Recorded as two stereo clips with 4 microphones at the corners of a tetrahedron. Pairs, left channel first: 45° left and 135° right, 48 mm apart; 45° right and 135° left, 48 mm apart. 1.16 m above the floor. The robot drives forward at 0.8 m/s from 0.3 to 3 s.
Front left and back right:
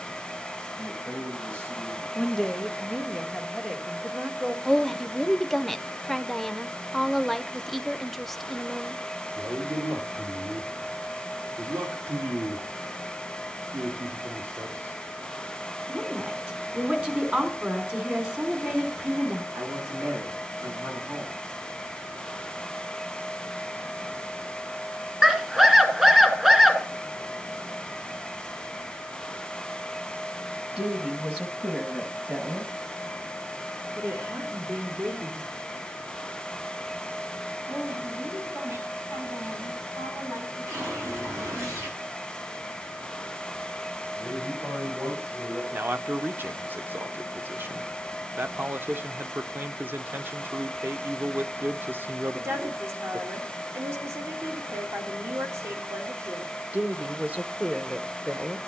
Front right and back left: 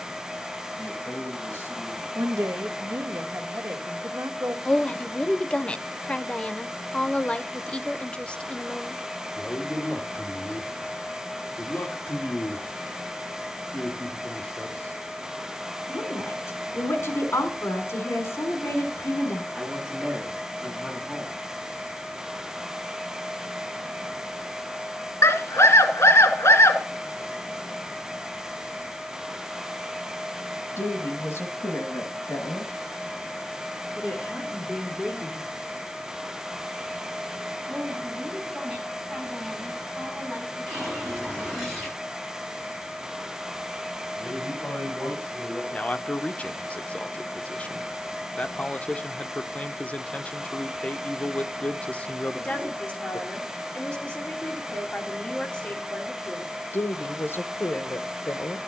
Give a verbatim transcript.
One day, Amelia had a headache and could not go. Oh, have you really begun it? Cried Diana, all alight with eager interest in a man. Well, good luck to you. Good luck to you. You repeat from the start. One night, we went to the opera to hear a celebrated prima donna. I want to marry and run home. Davy was a queer little fellow. But it hadn't been Davy. Oh, have you really done it? Cried Diana, all alight with interest. May he find once in a while. Now, after reaching his exalted position, that politician had proclaimed his intention to repay evil with good to Senor... It does exist, however, and was specifically declared by the New York State Court of Appeals. Davy was a queer little fellow.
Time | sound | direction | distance
0.8 | a man speaking | 85° right | 5.5 m
2.1 | a woman speaking | 120° left | 0.9 m
4.7 | a woman speaking | 40° right | 0.5 m
9.3 | a man speaking | 105° right | 1.6 m
15.9 | a woman speaking | 75° right | 3.5 m
19.5 | a man speaking | 145° right | 9 m
25.2 | a scream | 60° right | 1.9 m
30.8 | a woman speaking | 70° right | 1.7 m
34.0 | a woman speaking | 135° right | 3.5 m
37.7 | a woman speaking | 165° right | 8.5 m
40.7 | a whoosh | 135° right | 8.5 m
44.1 | a man speaking | 100° right | 5 m
45.7 | a man speaking | 100° right | 0.7 m
52.3 | a woman speaking | 110° right | 2.5 m
56.7 | a woman speaking | 75° right | 0.8 m